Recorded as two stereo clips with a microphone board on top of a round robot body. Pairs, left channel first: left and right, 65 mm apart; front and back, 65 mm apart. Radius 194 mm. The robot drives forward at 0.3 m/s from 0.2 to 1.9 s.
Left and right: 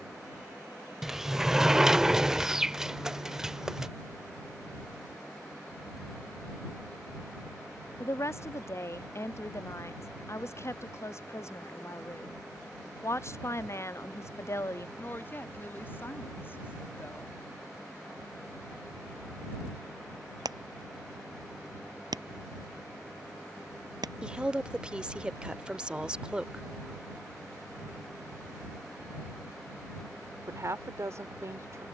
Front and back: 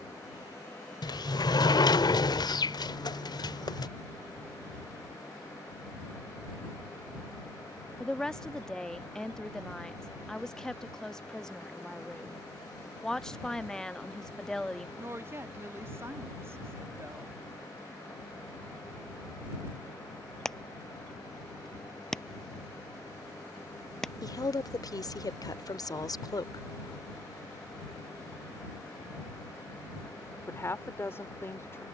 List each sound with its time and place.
1.0 s a sliding door: 5° right; by 3.9 s 10° right
8.0 s a woman speaking: 80° left
15.0 s a woman speaking: 140° left
20.4 s hammering: 80° right
24.2 s a woman speaking: 15° right
30.5 s a woman speaking: 50° right